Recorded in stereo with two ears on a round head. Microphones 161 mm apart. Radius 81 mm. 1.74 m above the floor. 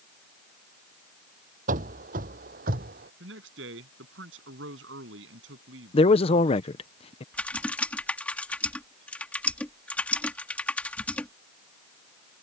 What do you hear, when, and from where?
1.7 s running footsteps: 45° right (ahead or behind); by 3.1 s 55° right (ahead or behind)
3.2 s a man speaking: 70° right (ahead or behind)
5.9 s a man speaking: 30° left (ahead or behind)
7.3 s typing on a keyboard: 10° left (ahead or behind)